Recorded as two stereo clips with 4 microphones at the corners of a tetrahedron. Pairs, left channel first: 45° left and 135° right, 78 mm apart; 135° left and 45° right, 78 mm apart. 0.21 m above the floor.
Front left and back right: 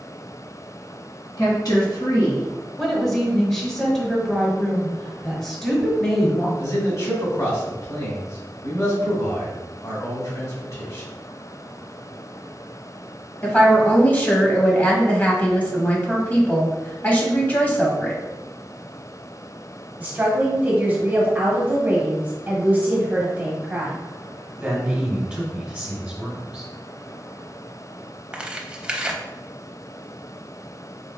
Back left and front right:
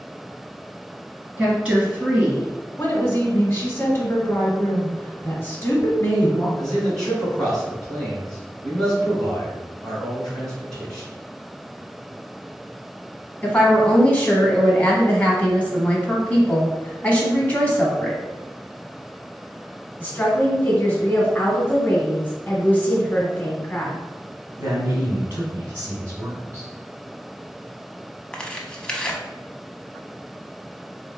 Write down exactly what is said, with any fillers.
Chapter three. When it was evening, she said to her bridegroom, "That stupid maid wants in a trip across the plains. We must provide our own transportation." If I were only sure it would add to the happiness of my poor people, I should rejoice over it. The struggling figures reeled out of the reins, and Lucian heard a faint cry. Then the evening took me to see his workers.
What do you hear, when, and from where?
1.4 s a woman speaking: 30° left, 2.0 m
2.8 s a woman speaking: 125° left, 1.1 m
6.6 s a man speaking: 60° left, 2.0 m
13.4 s a woman speaking: 95° left, 1.1 m
20.0 s a woman speaking: straight behind, 1.3 m
24.6 s a man speaking: 75° right, 1.2 m
28.3 s tearing paper: straight behind, 0.5 m